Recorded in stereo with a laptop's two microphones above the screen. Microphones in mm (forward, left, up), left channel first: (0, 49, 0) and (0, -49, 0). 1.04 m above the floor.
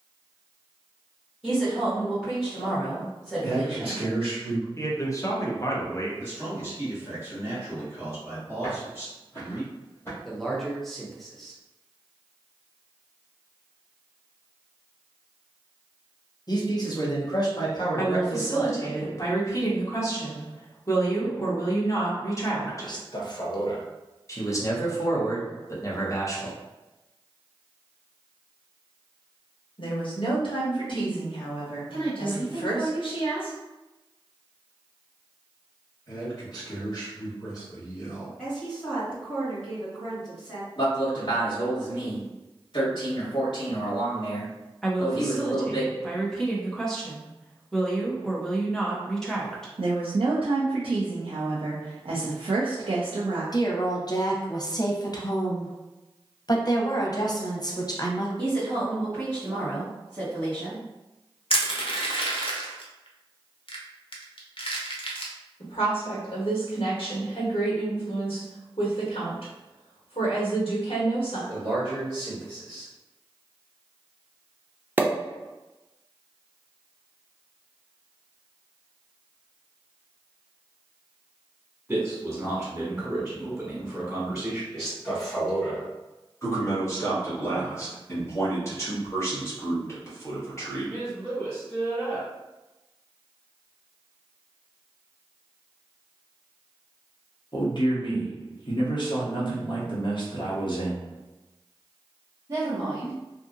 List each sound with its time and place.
1.4 s a woman speaking: 10° left (ahead or behind), 1.7 m
3.4 s a man speaking: 60° right (ahead or behind), 1.2 m
4.8 s a man speaking: 30° left (ahead or behind), 0.6 m
6.2 s a man speaking: 25° right (ahead or behind), 1.5 m
8.6 s footsteps: 20° left (ahead or behind), 1.1 m
10.2 s a man speaking: centre (ahead or behind), 0.8 m
16.5 s a man speaking: 45° left (ahead or behind), 0.6 m
18.0 s a woman speaking: 30° left (ahead or behind), 0.8 m
22.8 s a man speaking: 50° left (ahead or behind), 0.7 m
24.3 s a man speaking: 35° left (ahead or behind), 0.7 m
29.8 s a woman speaking: 60° left (ahead or behind), 1.0 m
31.9 s a woman speaking: 60° left (ahead or behind), 1.3 m
36.1 s a man speaking: 40° left (ahead or behind), 1.2 m
38.4 s a woman speaking: 5° left (ahead or behind), 1.9 m
40.8 s a man speaking: 45° left (ahead or behind), 1.1 m
44.8 s a woman speaking: 5° left (ahead or behind), 0.6 m
49.8 s a woman speaking: 65° right (ahead or behind), 0.5 m
53.5 s a woman speaking: 40° left (ahead or behind), 0.7 m
58.4 s a woman speaking: 60° right (ahead or behind), 1.5 m
61.5 s crushing: 70° left (ahead or behind), 0.6 m
65.6 s a woman speaking: 80° left, 1.0 m
71.5 s a man speaking: 40° right (ahead or behind), 1.6 m
75.0 s a pop: 20° right (ahead or behind), 0.5 m
81.9 s a man speaking: 15° right (ahead or behind), 1.2 m
84.7 s a man speaking: 10° left (ahead or behind), 1.5 m
86.4 s a man speaking: 30° left (ahead or behind), 1.0 m
90.8 s a woman speaking: 20° left (ahead or behind), 1.6 m
97.5 s a man speaking: 55° left (ahead or behind), 0.9 m
102.5 s a woman speaking: 35° right (ahead or behind), 1.4 m